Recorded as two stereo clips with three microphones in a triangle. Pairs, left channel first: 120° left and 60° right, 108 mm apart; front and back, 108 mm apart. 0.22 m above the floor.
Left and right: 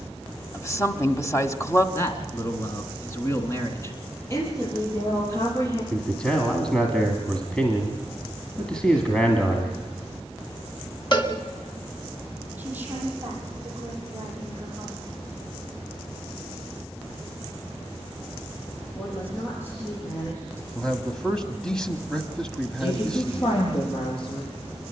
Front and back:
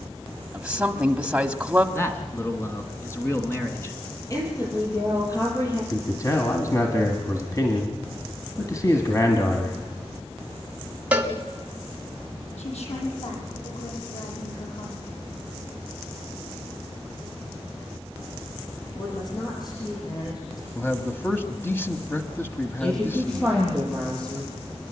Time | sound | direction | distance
0.5 | a woman speaking | 110° left | 1.2 m
1.9 | a man speaking | 60° left | 2.5 m
4.3 | a woman speaking | 55° left | 6.5 m
5.9 | a man speaking | 45° left | 1.7 m
11.1 | a cowbell | 110° left | 1.7 m
12.6 | a woman speaking | 15° left | 7 m
18.9 | a woman speaking | 50° left | 8.5 m
20.8 | a man speaking | 45° left | 1.1 m
22.8 | a woman speaking | 80° left | 6.5 m